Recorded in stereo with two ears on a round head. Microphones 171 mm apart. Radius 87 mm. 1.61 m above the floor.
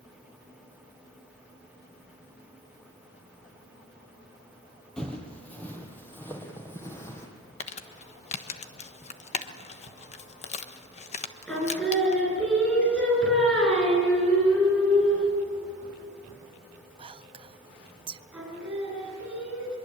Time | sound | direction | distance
5.0 | footsteps | 5° left (ahead or behind) | 3 m
7.6 | crumpling | 35° left (ahead or behind) | 1.3 m
11.5 | singing | 5° left (ahead or behind) | 6 m
17.0 | whispering | 25° right (ahead or behind) | 0.9 m
18.3 | singing | 5° right (ahead or behind) | 7.5 m